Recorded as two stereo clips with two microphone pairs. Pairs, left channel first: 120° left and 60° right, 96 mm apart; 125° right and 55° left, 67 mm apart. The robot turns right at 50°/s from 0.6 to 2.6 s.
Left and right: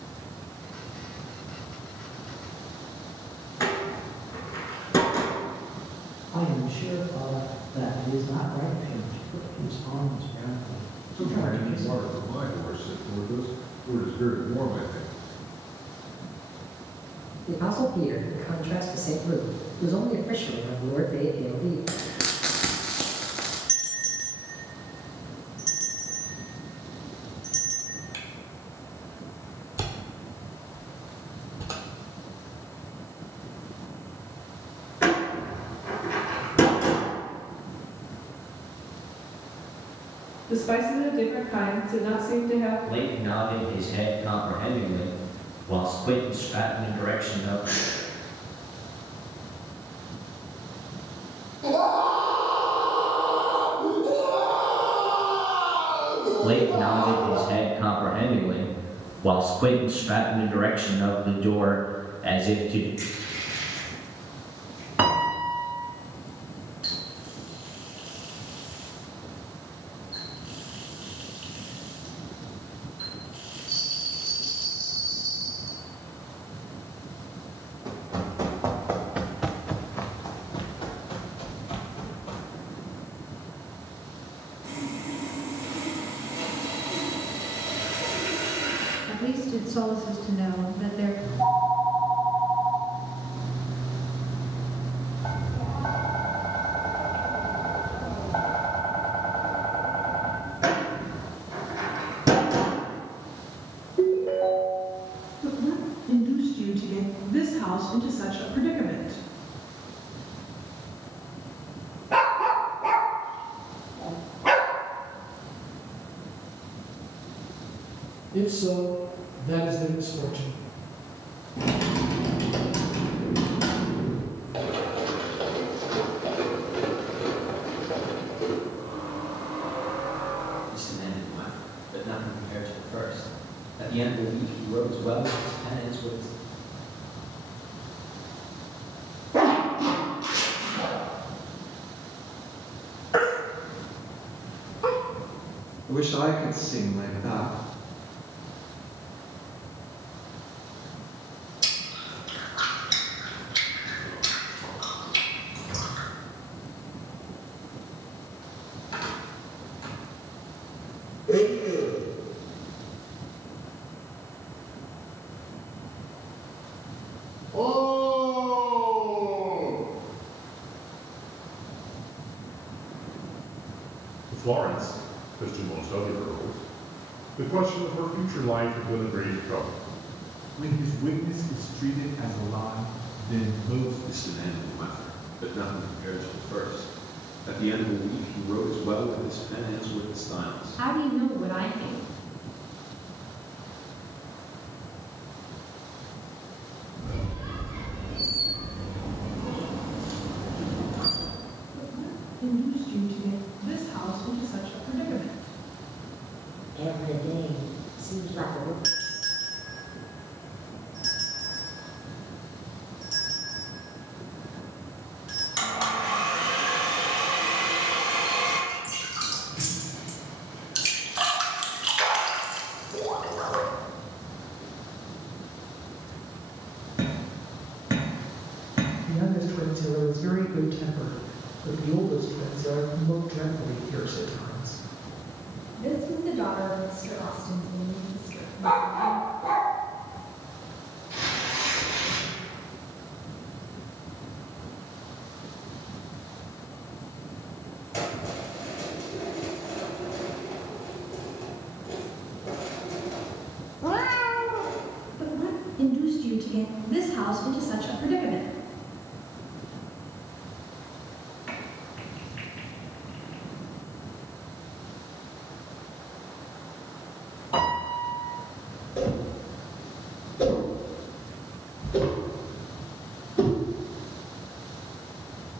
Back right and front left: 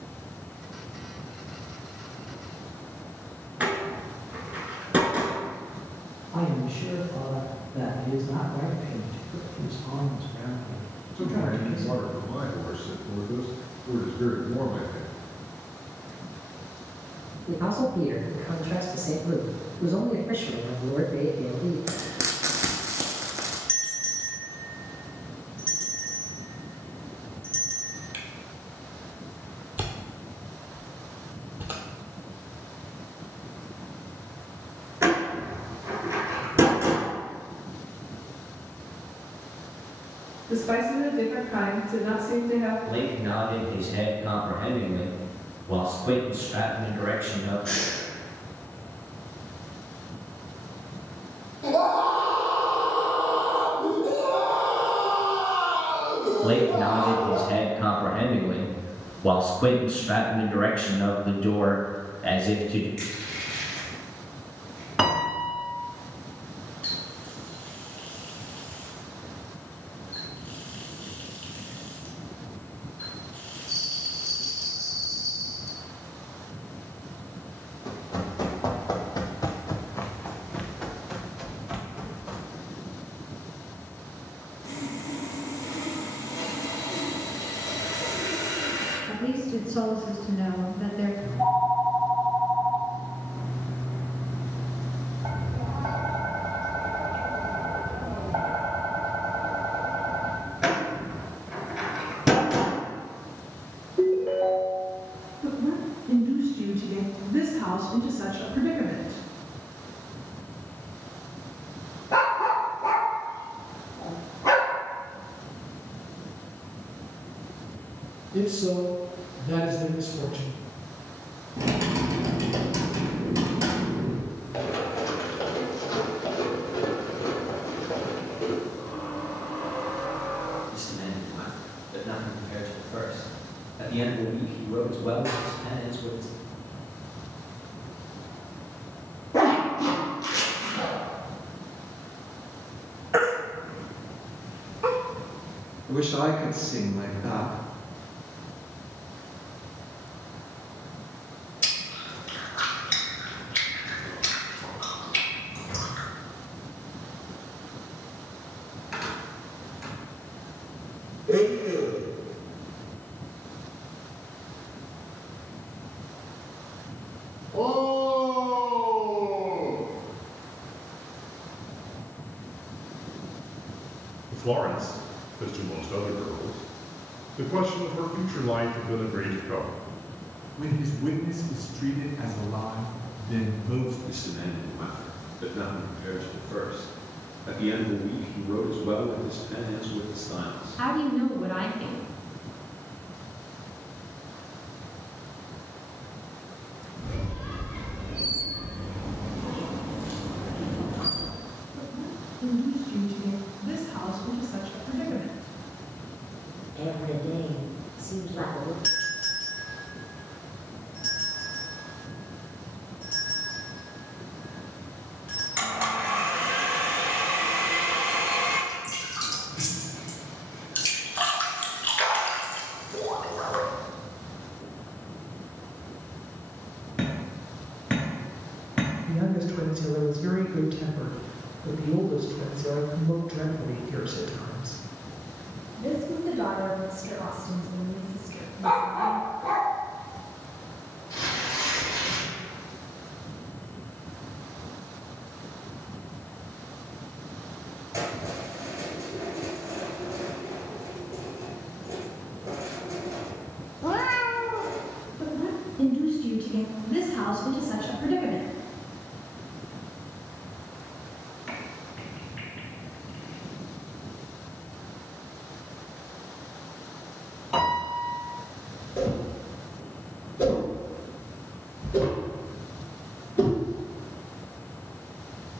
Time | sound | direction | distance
3.6 | a door slam | 100° left | 1.0 m
6.3 | a man speaking | 155° left | 1.9 m
11.2 | a man speaking | 175° left | 1.1 m
17.5 | a man speaking | 70° left | 1.3 m
21.9 | frying | 40° left | 0.7 m
23.7 | a doorbell | 170° right | 1.5 m
28.1 | a camera shutter | 5° right | 0.7 m
35.0 | a door slam | 70° left | 1.4 m
40.5 | a woman speaking | 95° left | 1.7 m
42.9 | a man speaking | 85° left | 2.0 m
47.6 | breathing | 170° left | 0.9 m
51.6 | a scream | 100° right | 2.0 m
56.4 | a man speaking | 95° right | 1.0 m
63.0 | crushing | 160° left | 2.0 m
65.0 | a piano | 20° right | 0.9 m
66.8 | a running tap | 110° right | 0.8 m
73.7 | a bell | 45° left | 1.1 m
77.8 | running footsteps | 105° right | 1.3 m
84.6 | sawing | 115° right | 0.9 m
89.1 | a woman speaking | 160° right | 1.1 m
91.2 | a phone ringing | 5° right | 1.2 m
95.2 | tapping | 60° left | 1.4 m
100.6 | a door slam | 35° right | 1.3 m
104.0 | a ringtone | 160° left | 1.8 m
105.4 | a woman speaking | 35° left | 1.8 m
112.1 | a dog barking | 145° right | 0.7 m
118.3 | a man speaking | 10° right | 1.6 m
121.6 | typing on a keyboard | 70° left | 0.7 m
124.5 | running footsteps | 75° right | 1.6 m
128.6 | a squeak | 70° right | 1.7 m
130.7 | a man speaking | 95° right | 1.7 m
135.2 | a snare drum | 85° left | 1.1 m
139.3 | a zipper | 110° right | 1.7 m
143.1 | a baby crying | 90° left | 0.8 m
145.9 | a woman speaking | 100° left | 1.3 m
151.6 | chewing | 80° right | 1.9 m
155.6 | a microwave | 135° right | 1.0 m
158.9 | a cupboard door | 140° left | 1.1 m
161.3 | a blender | 80° left | 0.8 m
167.5 | a shout | 120° right | 1.7 m
174.3 | a man speaking | 50° right | 1.2 m
180.6 | a man speaking | 35° right | 1.0 m
184.1 | a man speaking | 105° left | 1.4 m
190.8 | a woman speaking | 55° right | 1.1 m
197.0 | a squeak | 95° right | 1.2 m
201.8 | a woman speaking | 95° left | 1.1 m
206.8 | a woman speaking | 125° right | 1.7 m
208.8 | a doorbell | 125° right | 1.9 m
215.6 | a blender | 100° left | 1.6 m
218.7 | dripping | 115° right | 1.7 m
220.8 | a splash | 125° right | 0.7 m
227.0 | hammering | 55° right | 0.9 m
229.1 | a woman speaking | 10° right | 1.2 m
235.8 | a woman speaking | 55° left | 1.9 m
238.6 | a dog barking | 155° left | 1.6 m
241.1 | tearing paper | 120° right | 1.9 m
247.9 | keys jangling | 65° left | 1.6 m
253.8 | a cat meowing | 175° right | 0.7 m
255.2 | a woman speaking | 160° right | 1.4 m
261.5 | a crack | 175° right | 1.2 m
267.5 | a piano | 145° left | 1.4 m
269.0 | a whoosh | 170° right | 1.8 m